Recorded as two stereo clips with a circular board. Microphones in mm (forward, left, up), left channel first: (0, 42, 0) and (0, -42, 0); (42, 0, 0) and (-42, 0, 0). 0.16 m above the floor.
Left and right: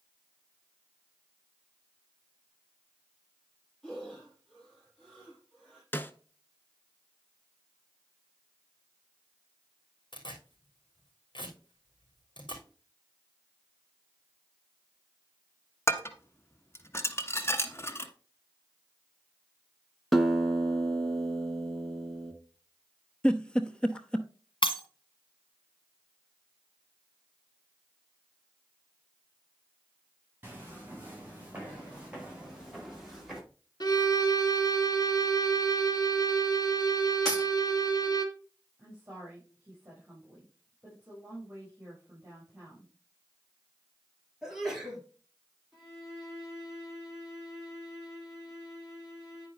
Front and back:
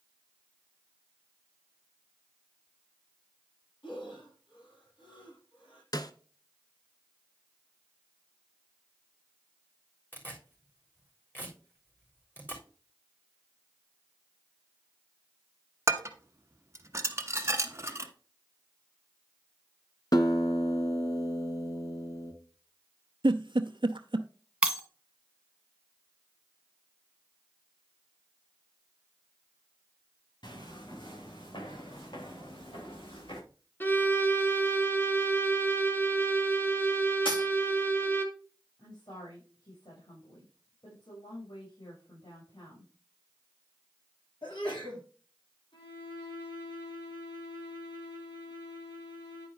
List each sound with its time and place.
3.8 s breathing: 5° left, 6 m
5.9 s a snare drum: 30° left, 0.7 m
10.1 s tearing paper: 70° left, 3.5 m
15.9 s dishes clattering: 135° left, 1.1 m
20.1 s a guitar: 5° left, 1.9 m
23.2 s a giggle: 170° left, 0.7 m
24.6 s breaking glass: 100° left, 2 m
30.4 s footsteps: 25° right, 6 m; by 33.4 s 5° right, 9 m
33.8 s a violin: 60° left, 1.2 m
37.2 s a dropped coin: 5° left, 5.5 m
38.8 s a woman speaking: 20° right, 5.5 m
44.4 s a sneeze: 5° right, 4 m
45.7 s a violin: 5° right, 7.5 m